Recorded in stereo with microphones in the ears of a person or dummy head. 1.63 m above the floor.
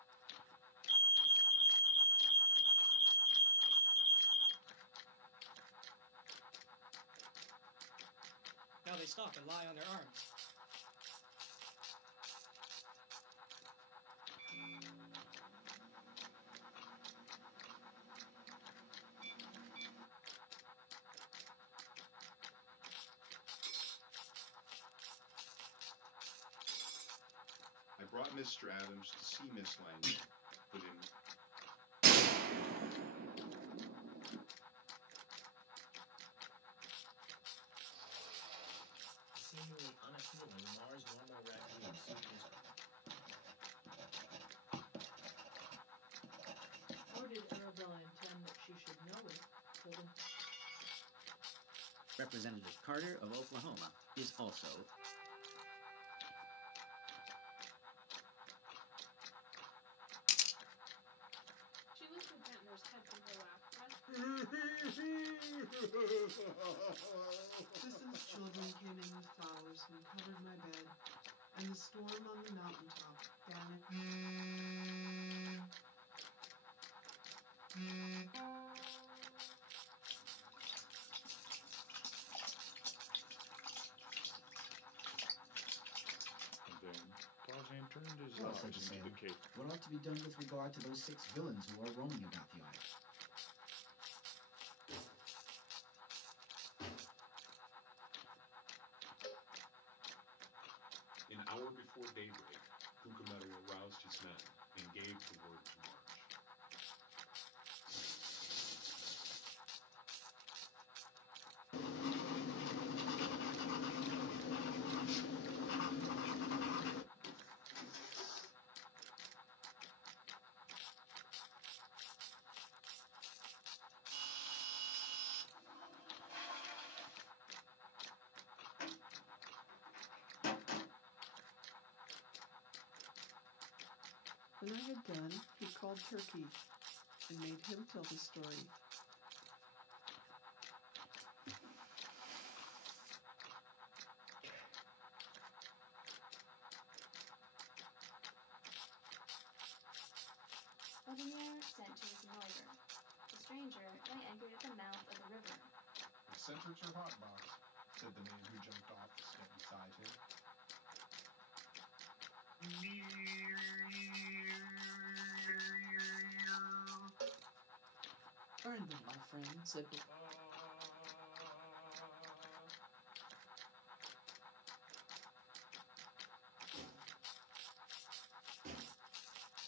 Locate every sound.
0.9 s a fire alarm: 45° left (ahead or behind), 1.1 m
8.8 s a man speaking: 45° right (ahead or behind), 0.9 m
14.4 s a microwave: 40° right (ahead or behind), 1.1 m
23.6 s cutlery clinking: 60° right (ahead or behind), 1.7 m
28.0 s a man speaking: 65° left (ahead or behind), 1.5 m
30.0 s a clunk: 50° left (ahead or behind), 2.5 m
32.0 s a gunshot: 55° right (ahead or behind), 0.7 m
37.9 s a sliding door: 30° right (ahead or behind), 0.7 m
39.3 s a man speaking: 65° left (ahead or behind), 1.4 m
41.5 s writing: 35° right (ahead or behind), 0.7 m
47.1 s a woman speaking: 45° left (ahead or behind), 1.4 m
50.2 s dishes clattering: 5° left (ahead or behind), 2.5 m
52.2 s a man speaking: 75° right (ahead or behind), 0.5 m
55.0 s a flute: 5° right (ahead or behind), 0.6 m
60.3 s a camera shutter: 45° left (ahead or behind), 0.5 m
62.0 s a woman speaking: 5° left (ahead or behind), 1.5 m
64.1 s laughter: 85° left, 0.8 m
67.8 s a woman speaking: 75° left (ahead or behind), 2.5 m
73.9 s a phone buzzing: centre (ahead or behind), 2.5 m
78.3 s a guitar: 20° right (ahead or behind), 0.7 m
80.1 s a splash: 15° left (ahead or behind), 0.6 m
86.7 s a man speaking: 50° left (ahead or behind), 0.6 m
88.3 s a man speaking: 5° left (ahead or behind), 3 m
94.9 s knocking: 25° left (ahead or behind), 1.4 m
99.2 s a cowbell: 25° left (ahead or behind), 0.8 m
101.3 s a man speaking: 25° left (ahead or behind), 1.3 m
107.8 s crumpling: 25° left (ahead or behind), 2 m
111.7 s writing: 70° left (ahead or behind), 0.6 m
117.1 s crushing: 75° left (ahead or behind), 1.6 m
124.1 s a bell: 60° right (ahead or behind), 0.7 m
125.5 s a toilet flushing: 20° left (ahead or behind), 2.5 m
128.8 s a door slam: 55° left (ahead or behind), 1.1 m
134.6 s a woman speaking: 55° left (ahead or behind), 0.7 m
141.2 s a splash: 50° right (ahead or behind), 0.7 m
144.4 s whispering: 40° right (ahead or behind), 0.8 m
151.1 s a woman speaking: 20° left (ahead or behind), 2 m
156.3 s a man speaking: 35° right (ahead or behind), 1.8 m
162.6 s singing: 40° left (ahead or behind), 1.3 m
167.2 s a cowbell: 80° right, 1.0 m
168.6 s a woman speaking: 20° right (ahead or behind), 1.1 m
170.1 s singing: 65° left (ahead or behind), 1.8 m
176.7 s knocking: 50° right (ahead or behind), 1.3 m